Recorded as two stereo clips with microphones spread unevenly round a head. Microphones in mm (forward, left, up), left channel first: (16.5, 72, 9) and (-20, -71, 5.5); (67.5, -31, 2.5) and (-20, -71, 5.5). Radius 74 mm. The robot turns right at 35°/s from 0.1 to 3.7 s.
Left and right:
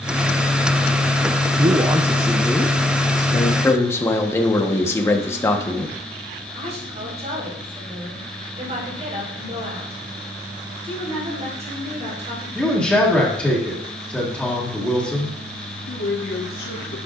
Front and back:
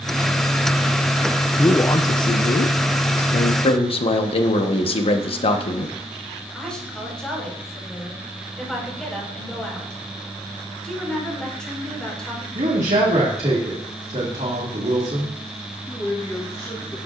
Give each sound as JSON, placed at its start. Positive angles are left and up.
{"t": 1.6, "sound": "a man speaking", "azimuth_deg": -45, "distance_m": 0.5}
{"t": 3.6, "sound": "a man speaking", "azimuth_deg": 0, "distance_m": 1.1}
{"t": 6.5, "sound": "a woman speaking", "azimuth_deg": -55, "distance_m": 5.0}
{"t": 12.6, "sound": "a man speaking", "azimuth_deg": 165, "distance_m": 2.0}
{"t": 15.9, "sound": "a man speaking", "azimuth_deg": 100, "distance_m": 1.5}